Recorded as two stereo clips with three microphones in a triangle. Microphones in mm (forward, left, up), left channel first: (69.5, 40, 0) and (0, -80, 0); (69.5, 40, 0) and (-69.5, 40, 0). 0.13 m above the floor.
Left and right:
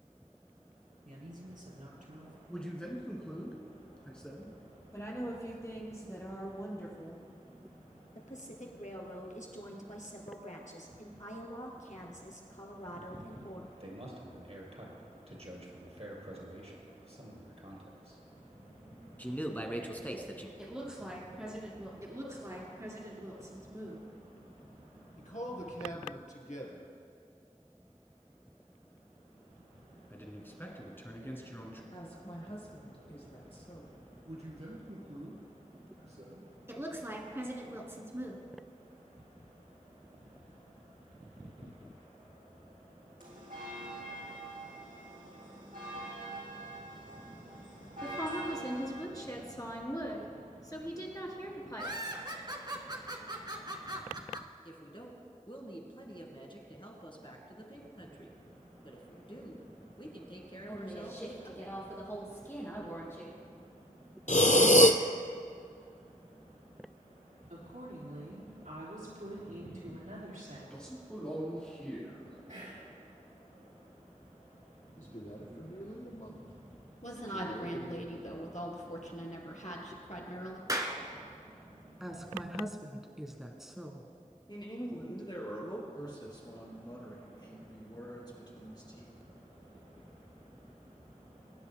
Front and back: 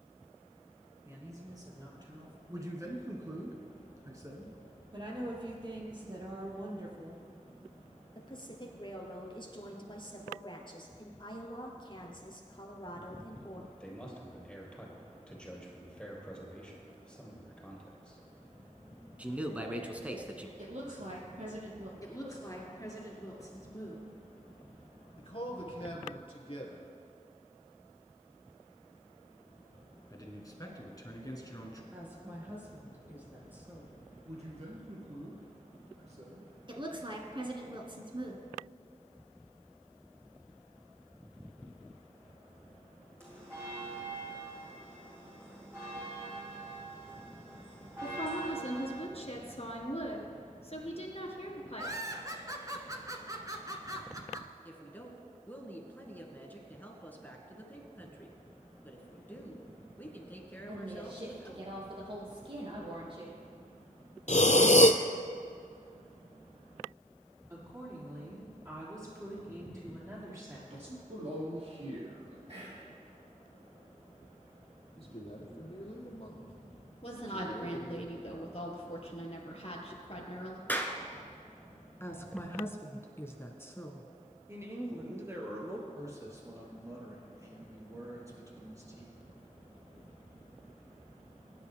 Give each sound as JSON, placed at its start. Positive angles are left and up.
{"t": 1.1, "sound": "a man speaking", "azimuth_deg": -115, "distance_m": 3.0}
{"t": 2.5, "sound": "a man speaking", "azimuth_deg": 140, "distance_m": 1.6}
{"t": 4.9, "sound": "a woman speaking", "azimuth_deg": 125, "distance_m": 3.0}
{"t": 8.2, "sound": "a woman speaking", "azimuth_deg": 50, "distance_m": 2.5}
{"t": 13.7, "sound": "a man speaking", "azimuth_deg": -80, "distance_m": 3.0}
{"t": 19.2, "sound": "a man speaking", "azimuth_deg": 115, "distance_m": 1.1}
{"t": 20.6, "sound": "a woman speaking", "azimuth_deg": 155, "distance_m": 3.5}
{"t": 22.0, "sound": "a woman speaking", "azimuth_deg": -60, "distance_m": 2.5}
{"t": 25.2, "sound": "a man speaking", "azimuth_deg": 45, "distance_m": 3.0}
{"t": 30.1, "sound": "a man speaking", "azimuth_deg": 5, "distance_m": 1.6}
{"t": 31.9, "sound": "a woman speaking", "azimuth_deg": 105, "distance_m": 4.0}
{"t": 34.2, "sound": "a man speaking", "azimuth_deg": -150, "distance_m": 3.0}
{"t": 36.7, "sound": "a woman speaking", "azimuth_deg": 180, "distance_m": 1.6}
{"t": 43.2, "sound": "a bell", "azimuth_deg": -110, "distance_m": 4.0}
{"t": 48.0, "sound": "a woman speaking", "azimuth_deg": 5, "distance_m": 1.7}
{"t": 51.8, "sound": "laughter", "azimuth_deg": -140, "distance_m": 1.5}
{"t": 54.6, "sound": "a woman speaking", "azimuth_deg": 70, "distance_m": 1.9}
{"t": 60.7, "sound": "a woman speaking", "azimuth_deg": 130, "distance_m": 4.5}
{"t": 64.3, "sound": "breathing", "azimuth_deg": 30, "distance_m": 0.7}
{"t": 67.5, "sound": "a woman speaking", "azimuth_deg": -115, "distance_m": 5.5}
{"t": 70.7, "sound": "a man speaking", "azimuth_deg": 145, "distance_m": 5.5}
{"t": 72.5, "sound": "whispering", "azimuth_deg": -145, "distance_m": 5.0}
{"t": 75.0, "sound": "a man speaking", "azimuth_deg": 40, "distance_m": 4.5}
{"t": 77.0, "sound": "a woman speaking", "azimuth_deg": 40, "distance_m": 2.5}
{"t": 80.7, "sound": "a clap", "azimuth_deg": -70, "distance_m": 1.2}
{"t": 82.0, "sound": "a woman speaking", "azimuth_deg": -35, "distance_m": 1.1}
{"t": 84.5, "sound": "a woman speaking", "azimuth_deg": 110, "distance_m": 2.5}
{"t": 86.0, "sound": "a man speaking", "azimuth_deg": 115, "distance_m": 3.5}